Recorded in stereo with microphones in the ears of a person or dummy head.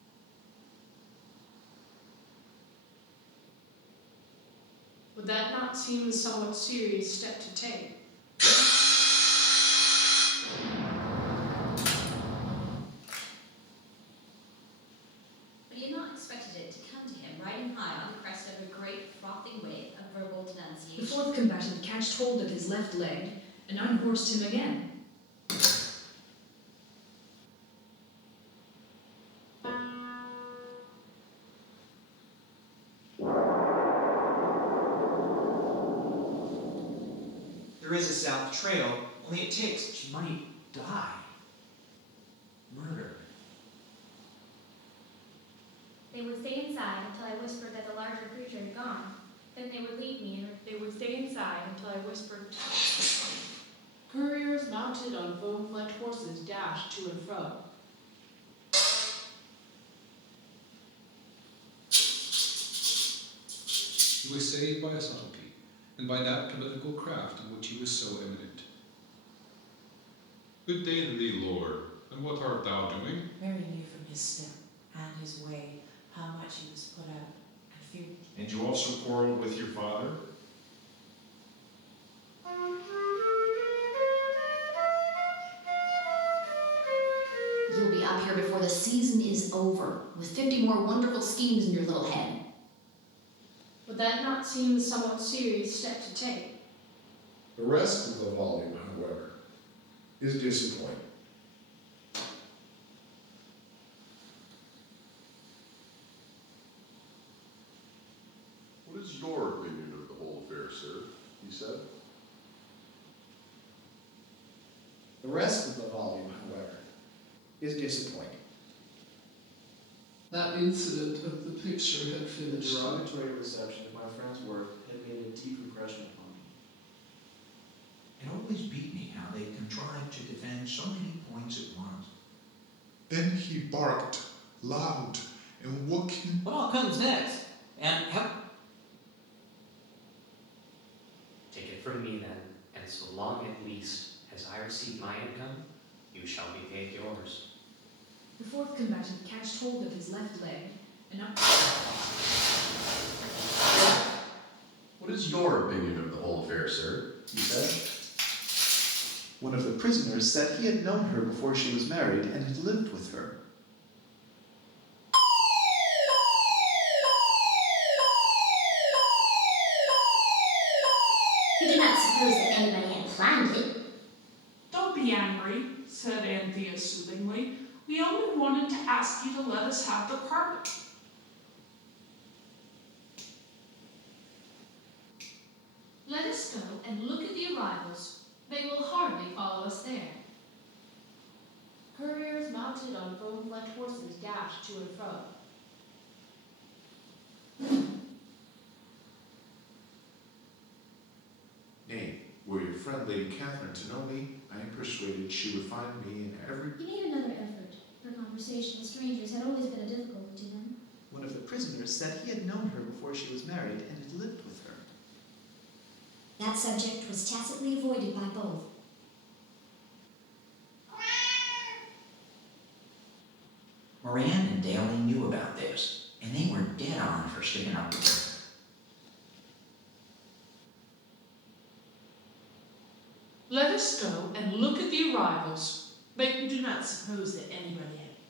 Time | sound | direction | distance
5.2 | a woman speaking | 70° left (ahead or behind) | 0.7 m
8.4 | a drill | 30° left (ahead or behind) | 1.2 m
10.4 | an explosion | 55° right (ahead or behind) | 1.1 m
11.8 | crushing | 65° left (ahead or behind) | 0.6 m
15.7 | a woman speaking | 55° left (ahead or behind) | 1.1 m
21.0 | a woman speaking | 35° left (ahead or behind) | 0.6 m
25.5 | a door slam | 65° left (ahead or behind) | 0.6 m
29.6 | a piano | 20° left (ahead or behind) | 0.6 m
33.2 | an explosion | 20° left (ahead or behind) | 0.9 m
37.8 | a man speaking | 45° right (ahead or behind) | 1.0 m
39.9 | a man speaking | 60° left (ahead or behind) | 0.7 m
46.1 | a woman speaking | 15° right (ahead or behind) | 0.9 m
50.7 | a woman speaking | 35° right (ahead or behind) | 0.6 m
52.5 | a sneeze | 5° right (ahead or behind) | 0.8 m
54.1 | a woman speaking | centre (ahead or behind) | 0.7 m
58.7 | a cupboard door | 80° right | 1.0 m
61.9 | writing | 65° right (ahead or behind) | 1.2 m
64.2 | a man speaking | 45° right (ahead or behind) | 0.5 m
70.7 | a man speaking | 65° left (ahead or behind) | 0.5 m
73.4 | a woman speaking | 75° right (ahead or behind) | 0.5 m
78.3 | a man speaking | 10° right (ahead or behind) | 1.4 m
82.5 | a flute | 70° right (ahead or behind) | 0.6 m
87.7 | a woman speaking | 75° right (ahead or behind) | 0.7 m
93.9 | a woman speaking | 15° right (ahead or behind) | 0.9 m
97.6 | a man speaking | 60° right (ahead or behind) | 1.0 m
102.1 | a microwave | 70° left (ahead or behind) | 0.7 m
108.9 | a man speaking | 20° right (ahead or behind) | 0.6 m
115.2 | a man speaking | centre (ahead or behind) | 0.5 m
120.3 | a woman speaking | 5° left (ahead or behind) | 1.5 m
122.5 | a man speaking | 25° right (ahead or behind) | 0.8 m
128.2 | a man speaking | 5° left (ahead or behind) | 1.4 m
133.1 | a man speaking | 45° right (ahead or behind) | 0.6 m
136.4 | a man speaking | 25° right (ahead or behind) | 0.5 m
141.5 | a man speaking | 5° right (ahead or behind) | 1.0 m
148.4 | a woman speaking | 60° right (ahead or behind) | 0.5 m
151.4 | a zipper | 15° right (ahead or behind) | 1.3 m
155.0 | a man speaking | 5° left (ahead or behind) | 1.4 m
157.3 | a crack | 50° right (ahead or behind) | 1.2 m
159.4 | a man speaking | 20° right (ahead or behind) | 0.5 m
165.1 | a fire alarm | 40° right (ahead or behind) | 1.4 m
171.6 | a woman speaking | 40° left (ahead or behind) | 0.8 m
174.7 | a woman speaking | 10° left (ahead or behind) | 1.3 m
180.6 | a finger snap | 5° right (ahead or behind) | 0.8 m
186.1 | a woman speaking | 5° left (ahead or behind) | 1.4 m
191.9 | a woman speaking | 10° right (ahead or behind) | 0.7 m
197.6 | a whoosh | 30° right (ahead or behind) | 0.8 m
201.9 | a man speaking | 30° left (ahead or behind) | 0.6 m
206.8 | a woman speaking | 80° left | 1.2 m
211.1 | a man speaking | 65° left (ahead or behind) | 0.5 m
216.4 | a woman speaking | 25° right (ahead or behind) | 0.6 m
220.9 | a cat meowing | 20° right (ahead or behind) | 0.9 m
224.0 | a man speaking | 5° right (ahead or behind) | 1.0 m
227.9 | a door slam | 45° right (ahead or behind) | 0.6 m
233.5 | a woman speaking | 5° right (ahead or behind) | 0.7 m
236.4 | a woman speaking | centre (ahead or behind) | 1.6 m